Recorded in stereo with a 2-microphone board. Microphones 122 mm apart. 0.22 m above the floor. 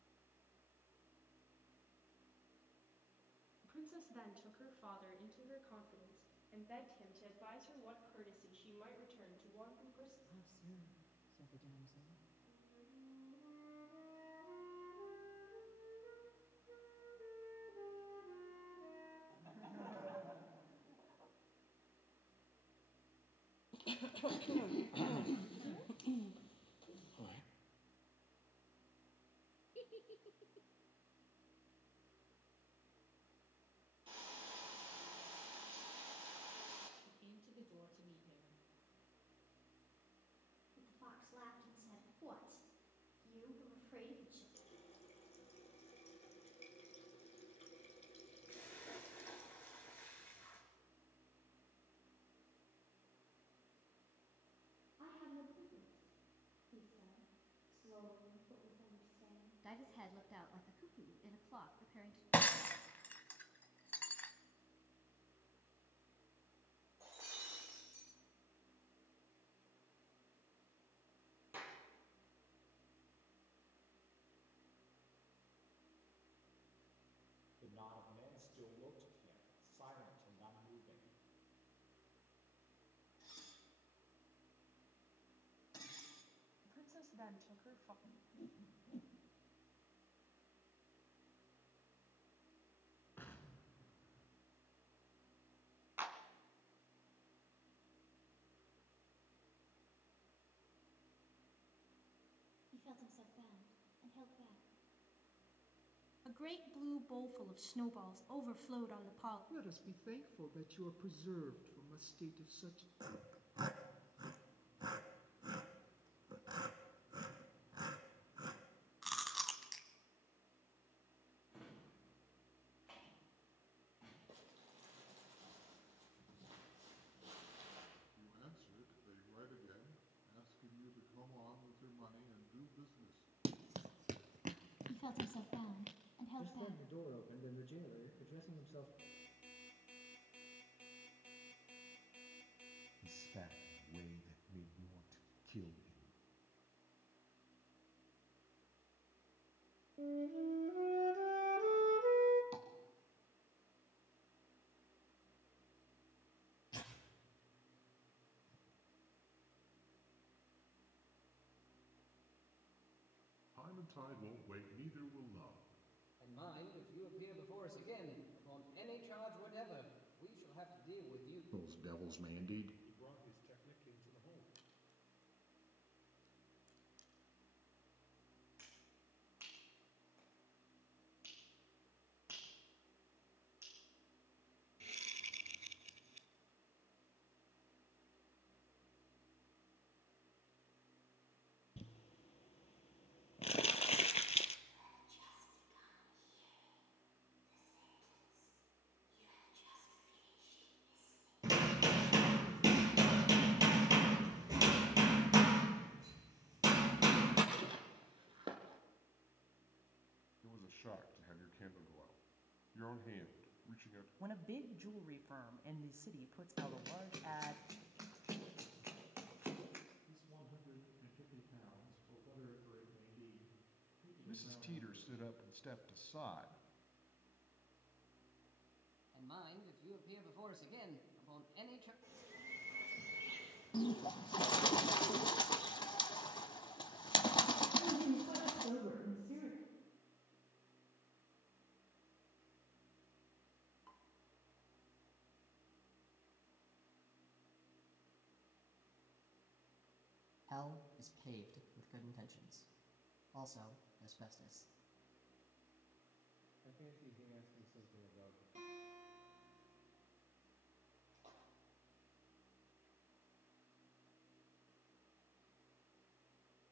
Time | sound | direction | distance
3.6 | a woman speaking | 10° right (ahead or behind) | 2.5 m
10.2 | a woman speaking | 10° left (ahead or behind) | 4.5 m
12.5 | a flute | 30° right (ahead or behind) | 4.5 m
19.3 | laughter | 20° right (ahead or behind) | 1.7 m
23.7 | throat clearing | 45° left (ahead or behind) | 1.2 m
29.8 | a giggle | 70° left (ahead or behind) | 1.0 m
34.1 | frying | 40° right (ahead or behind) | 5.5 m
37.0 | a woman speaking | 45° right (ahead or behind) | 5 m
40.8 | a woman speaking | 15° right (ahead or behind) | 8.5 m
44.5 | a running tap | 55° left (ahead or behind) | 1.9 m
48.5 | a splash | 15° left (ahead or behind) | 4 m
55.0 | a woman speaking | 40° right (ahead or behind) | 7 m
59.6 | a woman speaking | 5° right (ahead or behind) | 1.5 m
62.3 | breaking glass | 15° left (ahead or behind) | 0.9 m
67.0 | breaking glass | 20° right (ahead or behind) | 7 m
71.5 | a clap | 15° right (ahead or behind) | 5.5 m
77.6 | a man speaking | 55° right (ahead or behind) | 5.5 m
83.2 | dishes clattering | 30° left (ahead or behind) | 5.5 m
86.7 | a woman speaking | 25° right (ahead or behind) | 1.6 m
88.0 | a whoosh | 65° left (ahead or behind) | 2 m
93.2 | an explosion | 15° left (ahead or behind) | 1.7 m
96.0 | a clap | 20° right (ahead or behind) | 1.6 m
102.7 | a woman speaking | 50° right (ahead or behind) | 4.5 m
106.2 | a woman speaking | centre (ahead or behind) | 1.5 m
109.5 | a woman speaking | 10° right (ahead or behind) | 1.8 m
113.0 | sawing | 35° right (ahead or behind) | 1.3 m
119.0 | chewing | centre (ahead or behind) | 1.8 m
121.5 | a drawer | 5° right (ahead or behind) | 7.5 m
124.3 | crumpling | 65° right (ahead or behind) | 6 m
128.0 | a man speaking | 45° right (ahead or behind) | 2.5 m
133.4 | running footsteps | 55° right (ahead or behind) | 0.7 m
134.9 | a woman speaking | 45° left (ahead or behind) | 1.5 m
136.4 | a man speaking | 60° left (ahead or behind) | 3 m
139.0 | an alarm clock | 10° right (ahead or behind) | 3 m
143.0 | a man speaking | 25° right (ahead or behind) | 1.0 m
150.0 | a flute | 90° right | 1.4 m
152.5 | tapping | 50° right (ahead or behind) | 2.5 m
156.7 | tearing paper | 35° left (ahead or behind) | 3.5 m
163.6 | a man speaking | 25° right (ahead or behind) | 3 m
166.2 | a man speaking | 35° left (ahead or behind) | 6 m
171.5 | a man speaking | 35° right (ahead or behind) | 1.7 m
172.8 | a man speaking | 70° left (ahead or behind) | 3.5 m
174.6 | a crack | 85° right | 1.9 m
178.6 | a finger snap | 20° right (ahead or behind) | 9.5 m
184.8 | a whoosh | 60° right (ahead or behind) | 0.6 m
191.8 | crumpling | 55° left (ahead or behind) | 0.8 m
194.7 | whispering | 55° right (ahead or behind) | 4 m
201.4 | hammering | 30° right (ahead or behind) | 3 m
207.5 | dishes clattering | 40° right (ahead or behind) | 2 m
210.4 | a man speaking | 15° left (ahead or behind) | 1.2 m
214.2 | a woman speaking | 20° right (ahead or behind) | 1.1 m
216.6 | running footsteps | 35° right (ahead or behind) | 2.5 m
220.1 | a man speaking | 40° right (ahead or behind) | 9 m
224.2 | a man speaking | 10° left (ahead or behind) | 1.2 m
229.1 | a man speaking | 40° right (ahead or behind) | 1.6 m
232.0 | a bird | 25° right (ahead or behind) | 6 m
233.7 | a bird | 40° left (ahead or behind) | 0.7 m
237.8 | a woman speaking | 65° right (ahead or behind) | 7 m
243.9 | a pop | 10° left (ahead or behind) | 3 m
250.5 | a man speaking | 30° right (ahead or behind) | 1.5 m
256.6 | a man speaking | 60° right (ahead or behind) | 3.5 m
258.6 | a guitar | 70° right (ahead or behind) | 6.5 m
261.1 | a splash | 75° right (ahead or behind) | 6.5 m